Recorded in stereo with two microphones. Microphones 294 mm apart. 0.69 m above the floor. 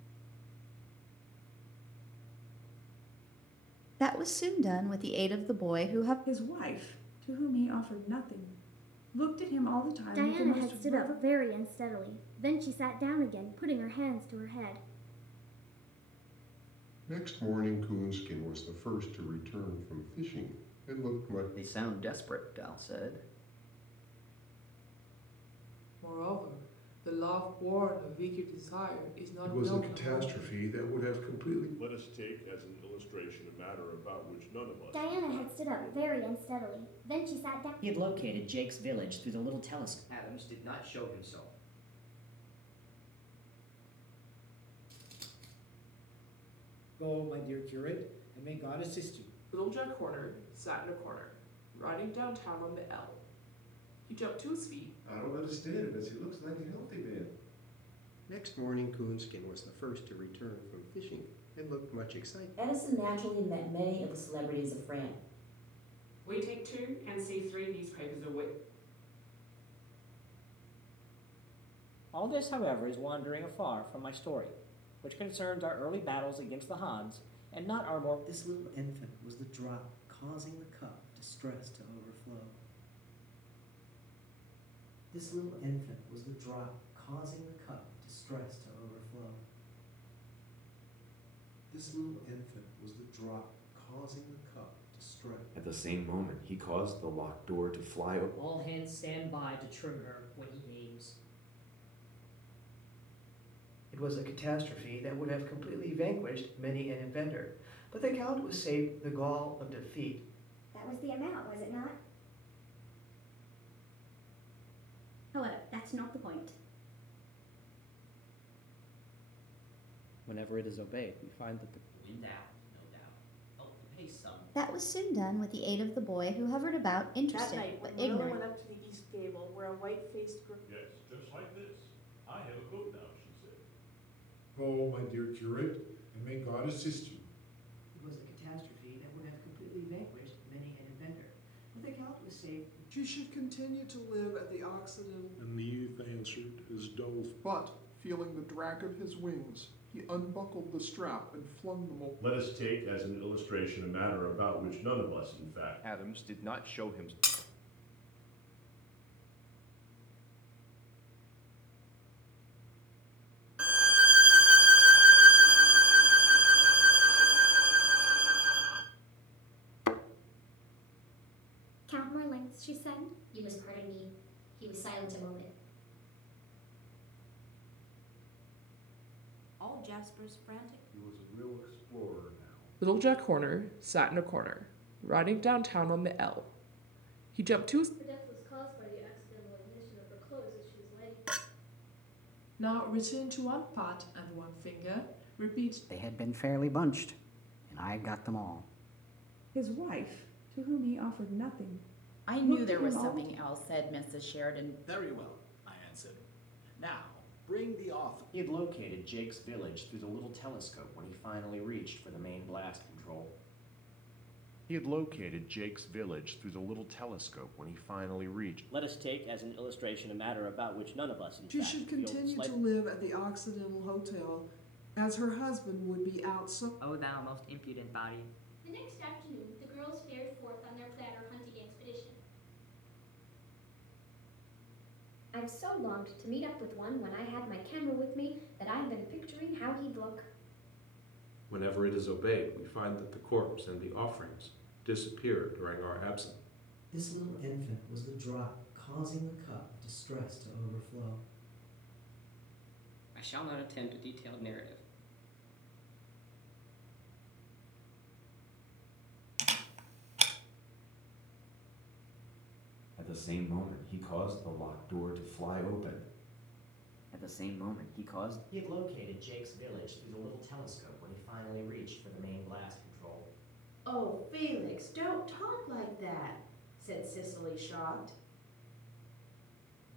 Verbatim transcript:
That was soon done with the aid of the boy who helped his wife, to whom he offered nothing, looked at him all the time. Diana had stood up very unsteadily. Then she sat down again, putting her hands to her head. Next morning, Coonskin was the first to return from fishing. It looked much... They sound desperate, Dal said. Moreover, the love born of weaker desire is not... It was a catastrophe that would have completely... Let us take as an illustration a matter about which none of us... Diana had stood up very unsteadily. Then she sat down... He had located Jake's village through the little telescope. Adams did not show himself. Go, my dear curate, and may God assist you. Little Jack Horner sat in a corner, riding downtown on the L. He jumped to his feet. I don't understand it, as he looks like a healthy man. Next morning, Coonskin was the first to return from fishing and looked much excited. Edison naturally met many of the celebrities of France. We take two and see three newspapers a week. All this, however, is wandering afar from my story, which concerns our early battles against the Hans, and not our more... This little infant was the drop causing the cup of distress to overflow. This little infant was the drop causing the cup of distress to overflow. This little infant was the drop causing the cup of distress. At the same moment, he caused the locked door to fly open. All hands stand by to trim her when he aims. It was a catastrophe that would have completely vanquished many an inventor, but the Count was saved the gall of defeat. That was the amount, was it not? However, that's not the point. Whenever it is obeyed, we find that the... Wind out, no doubt. Oh, the pace some. That was soon done with the aid of the boy who hovered about, interested that night, but when ignorant. Went up to the east gable, where a white-faced girl... Yes, just like this. I have a boat now, she said. Oh, my dear curate, and may God assist you. It was a catastrophe that would have completely vanquished many an inventor, but the Count was saved. You should continue to live at the Occident. And the youth answered as doleful. But, feeling the drag of his wings, he unbuckled the strap and flung them over. Let us take as an illustration a matter about which none of us, in fact... Adams did not show himself. Count more lengths, she said. You must pardon me. He was silent a moment. All Jasper's frantic. He was a real explorer now. Little Jack Horner sat in a corner, riding downtown on the L. He jumped to his... Her death was caused by the accidental ignition of her clothes as she was lighting. Now written to one pot and one finger, repeats... They had been fairly bunched, and I got them all. His wife, to whom he offered nothing. I knew there was something else, said Missus Sheridan. Very well, I answered. Now, bring the author. He had located Jake's village through the little telescope when he finally reached for the main blast control. He had located Jake's village through the little telescope when he finally reached. Let us take as an illustration a matter about which none of us, in fact, should continue to live at the Occidental Hotel, as her husband would be out so... Oh, thou most impudent body. The next afternoon, the girls fared forth on their platter hunting expedition. I've so longed to meet up with one when I had my camera with me that I've been picturing how he'd look. Whenever it is obeyed, we find that the corpse and the offerings disappear during our absence. This little infant was the drop causing the cup of distress to overflow. I shall not attempt a detailed narrative. At the same moment, he caused the locked door to fly open. At the same moment, he caused... He had located Jake's village through the little telescope when he finally reached for the main blast control. Oh, Felix, don't talk like that, said Cicely, shocked.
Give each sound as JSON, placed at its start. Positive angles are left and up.
{"t": 4.0, "sound": "a woman speaking", "side_deg": 0, "distance_m": 0.6}
{"t": 6.3, "sound": "a woman speaking", "side_deg": 50, "distance_m": 1.4}
{"t": 10.2, "sound": "a woman speaking", "side_deg": -35, "distance_m": 0.6}
{"t": 17.1, "sound": "a man speaking", "side_deg": 0, "distance_m": 3.5}
{"t": 21.6, "sound": "a man speaking", "side_deg": 5, "distance_m": 1.2}
{"t": 26.0, "sound": "a woman speaking", "side_deg": 60, "distance_m": 1.6}
{"t": 29.4, "sound": "a man speaking", "side_deg": 45, "distance_m": 2.5}
{"t": 31.8, "sound": "a man speaking", "side_deg": 25, "distance_m": 1.7}
{"t": 34.9, "sound": "a woman speaking", "side_deg": -15, "distance_m": 1.4}
{"t": 37.8, "sound": "a man speaking", "side_deg": -25, "distance_m": 1.2}
{"t": 40.1, "sound": "a man speaking", "side_deg": 55, "distance_m": 1.9}
{"t": 44.9, "sound": "scissors", "side_deg": -30, "distance_m": 1.8}
{"t": 47.0, "sound": "a man speaking", "side_deg": 35, "distance_m": 1.4}
{"t": 49.5, "sound": "a woman speaking", "side_deg": 65, "distance_m": 2.5}
{"t": 55.0, "sound": "a man speaking", "side_deg": 45, "distance_m": 4.5}
{"t": 58.3, "sound": "a man speaking", "side_deg": 45, "distance_m": 1.5}
{"t": 62.6, "sound": "a woman speaking", "side_deg": -10, "distance_m": 3.5}
{"t": 66.2, "sound": "a woman speaking", "side_deg": 25, "distance_m": 6.0}
{"t": 72.1, "sound": "a man speaking", "side_deg": 15, "distance_m": 1.0}
{"t": 78.3, "sound": "a man speaking", "side_deg": -35, "distance_m": 1.6}
{"t": 85.1, "sound": "a man speaking", "side_deg": -15, "distance_m": 6.5}
{"t": 91.7, "sound": "a man speaking", "side_deg": 35, "distance_m": 4.5}
{"t": 95.5, "sound": "a man speaking", "side_deg": -25, "distance_m": 1.6}
{"t": 98.4, "sound": "a man speaking", "side_deg": 35, "distance_m": 1.2}
{"t": 103.9, "sound": "a man speaking", "side_deg": 5, "distance_m": 2.5}
{"t": 110.7, "sound": "a woman speaking", "side_deg": 20, "distance_m": 1.9}
{"t": 115.3, "sound": "a woman speaking", "side_deg": -40, "distance_m": 1.3}
{"t": 120.3, "sound": "a man speaking", "side_deg": 30, "distance_m": 0.5}
{"t": 121.9, "sound": "a man speaking", "side_deg": 45, "distance_m": 5.0}
{"t": 124.5, "sound": "a woman speaking", "side_deg": 15, "distance_m": 0.8}
{"t": 127.3, "sound": "a woman speaking", "side_deg": 10, "distance_m": 2.0}
{"t": 130.7, "sound": "a man speaking", "side_deg": -5, "distance_m": 4.5}
{"t": 134.6, "sound": "a man speaking", "side_deg": 45, "distance_m": 3.0}
{"t": 137.9, "sound": "a man speaking", "side_deg": -30, "distance_m": 5.5}
{"t": 142.9, "sound": "a woman speaking", "side_deg": 55, "distance_m": 1.8}
{"t": 145.4, "sound": "a man speaking", "side_deg": 45, "distance_m": 1.0}
{"t": 147.4, "sound": "a woman speaking", "side_deg": -5, "distance_m": 1.4}
{"t": 152.2, "sound": "a man speaking", "side_deg": -50, "distance_m": 4.5}
{"t": 155.8, "sound": "a man speaking", "side_deg": 5, "distance_m": 0.9}
{"t": 157.2, "sound": "breaking glass", "side_deg": 60, "distance_m": 0.8}
{"t": 163.6, "sound": "a violin", "side_deg": -5, "distance_m": 0.8}
{"t": 169.9, "sound": "a thud", "side_deg": 80, "distance_m": 0.5}
{"t": 171.9, "sound": "a woman speaking", "side_deg": 45, "distance_m": 1.0}
{"t": 173.3, "sound": "a woman speaking", "side_deg": 20, "distance_m": 6.5}
{"t": 179.6, "sound": "a woman speaking", "side_deg": -55, "distance_m": 1.2}
{"t": 180.9, "sound": "a man speaking", "side_deg": 10, "distance_m": 3.5}
{"t": 182.8, "sound": "a woman speaking", "side_deg": -35, "distance_m": 0.5}
{"t": 188.0, "sound": "a woman speaking", "side_deg": 35, "distance_m": 2.5}
{"t": 191.3, "sound": "a clink", "side_deg": -5, "distance_m": 0.6}
{"t": 192.6, "sound": "a woman speaking", "side_deg": 50, "distance_m": 1.4}
{"t": 195.9, "sound": "a man speaking", "side_deg": 10, "distance_m": 0.5}
{"t": 199.6, "sound": "a woman speaking", "side_deg": -25, "distance_m": 0.8}
{"t": 202.3, "sound": "a woman speaking", "side_deg": 40, "distance_m": 1.1}
{"t": 204.9, "sound": "a man speaking", "side_deg": 45, "distance_m": 1.4}
{"t": 208.3, "sound": "a man speaking", "side_deg": 15, "distance_m": 1.7}
{"t": 214.7, "sound": "a man speaking", "side_deg": -5, "distance_m": 0.6}
{"t": 218.7, "sound": "a man speaking", "side_deg": -15, "distance_m": 0.9}
{"t": 221.5, "sound": "a woman speaking", "side_deg": 45, "distance_m": 1.1}
{"t": 226.8, "sound": "a man speaking", "side_deg": 55, "distance_m": 0.9}
{"t": 228.6, "sound": "a woman speaking", "side_deg": 35, "distance_m": 5.5}
{"t": 235.3, "sound": "a woman speaking", "side_deg": 30, "distance_m": 4.5}
{"t": 241.5, "sound": "a man speaking", "side_deg": 55, "distance_m": 1.6}
{"t": 246.9, "sound": "a man speaking", "side_deg": -30, "distance_m": 6.0}
{"t": 253.2, "sound": "a man speaking", "side_deg": 35, "distance_m": 1.5}
{"t": 259.4, "sound": "a camera shutter", "side_deg": -20, "distance_m": 0.8}
{"t": 263.0, "sound": "a man speaking", "side_deg": 20, "distance_m": 3.5}
{"t": 267.1, "sound": "a man speaking", "side_deg": 10, "distance_m": 1.2}
{"t": 268.5, "sound": "a man speaking", "side_deg": -15, "distance_m": 5.0}
{"t": 273.9, "sound": "a woman speaking", "side_deg": 40, "distance_m": 5.5}